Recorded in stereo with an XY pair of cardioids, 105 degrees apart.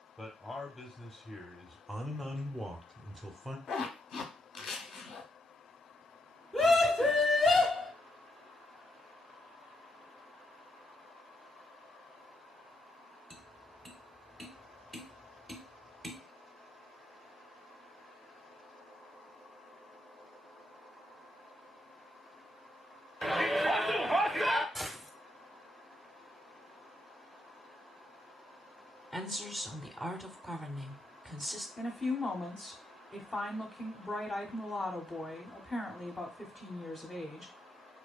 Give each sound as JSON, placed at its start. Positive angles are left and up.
{"t": 0.2, "sound": "a man speaking", "azimuth_deg": 5, "distance_m": 0.6}
{"t": 1.9, "sound": "a man speaking", "azimuth_deg": -20, "distance_m": 0.6}
{"t": 3.7, "sound": "a zipper", "azimuth_deg": 55, "distance_m": 0.5}
{"t": 6.5, "sound": "a scream", "azimuth_deg": 15, "distance_m": 0.6}
{"t": 13.3, "sound": "tapping", "azimuth_deg": -20, "distance_m": 0.6}
{"t": 23.2, "sound": "a shout", "azimuth_deg": -15, "distance_m": 0.6}
{"t": 24.8, "sound": "a gunshot", "azimuth_deg": 0, "distance_m": 0.7}
{"t": 29.1, "sound": "a woman speaking", "azimuth_deg": -20, "distance_m": 0.6}
{"t": 31.8, "sound": "a woman speaking", "azimuth_deg": 15, "distance_m": 0.6}